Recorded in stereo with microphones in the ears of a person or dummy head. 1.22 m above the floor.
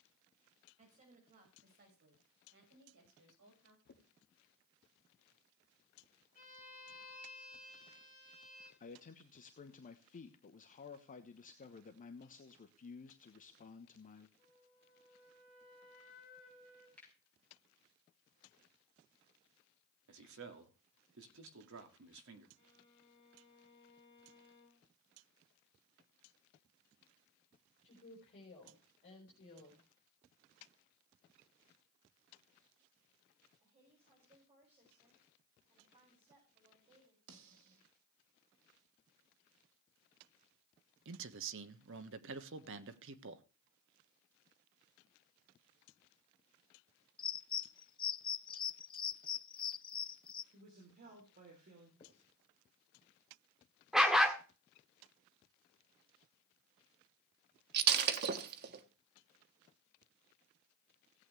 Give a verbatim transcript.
At seven o'clock precisely, Anthony Dexter's old house. I attempted to spring to my feet, but was horrified to discover that my muscles refused to respond to my... As he fell, his pistol dropped from his finger. He grew pale and ill. A hideous husband for her sister, and a fine step for Lord David. Into the scene roamed a pitiful band of people. He was impelled by a feeling.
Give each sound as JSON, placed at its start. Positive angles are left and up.
{"t": 0.8, "sound": "a woman speaking", "side_deg": -35, "distance_m": 5.5}
{"t": 3.9, "sound": "knocking", "side_deg": 50, "distance_m": 2.0}
{"t": 6.3, "sound": "a violin", "side_deg": 40, "distance_m": 3.5}
{"t": 8.8, "sound": "a man speaking", "side_deg": 35, "distance_m": 1.0}
{"t": 14.4, "sound": "a flute", "side_deg": 40, "distance_m": 4.0}
{"t": 17.0, "sound": "a finger snap", "side_deg": 5, "distance_m": 5.5}
{"t": 20.1, "sound": "a man speaking", "side_deg": -70, "distance_m": 2.0}
{"t": 22.6, "sound": "a violin", "side_deg": 30, "distance_m": 3.0}
{"t": 27.8, "sound": "a woman speaking", "side_deg": 40, "distance_m": 5.0}
{"t": 33.6, "sound": "a woman speaking", "side_deg": -30, "distance_m": 6.0}
{"t": 37.3, "sound": "a snare drum", "side_deg": -70, "distance_m": 2.0}
{"t": 41.0, "sound": "a man speaking", "side_deg": -65, "distance_m": 1.2}
{"t": 47.2, "sound": "a bird", "side_deg": 30, "distance_m": 0.7}
{"t": 50.5, "sound": "a woman speaking", "side_deg": -50, "distance_m": 3.5}
{"t": 52.0, "sound": "writing", "side_deg": 30, "distance_m": 3.0}
{"t": 53.9, "sound": "a dog barking", "side_deg": -5, "distance_m": 1.4}
{"t": 57.7, "sound": "breaking glass", "side_deg": -55, "distance_m": 1.3}